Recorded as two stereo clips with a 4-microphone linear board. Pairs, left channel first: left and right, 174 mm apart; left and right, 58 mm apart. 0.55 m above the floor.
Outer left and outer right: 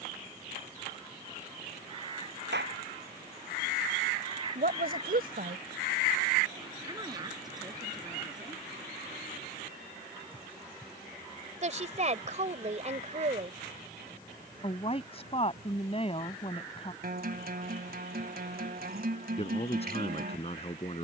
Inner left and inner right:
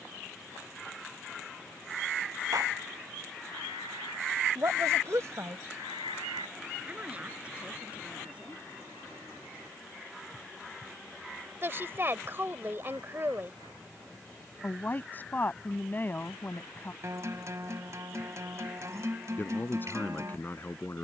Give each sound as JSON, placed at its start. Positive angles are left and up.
{"t": 2.5, "sound": "a gunshot", "side_deg": -85}
{"t": 4.5, "sound": "a woman speaking", "side_deg": -60}
{"t": 6.9, "sound": "a woman speaking", "side_deg": -25}
{"t": 11.6, "sound": "a woman speaking", "side_deg": -40}
{"t": 14.6, "sound": "a woman speaking", "side_deg": 35}
{"t": 17.0, "sound": "a guitar", "side_deg": -60}
{"t": 19.4, "sound": "a man speaking", "side_deg": 35}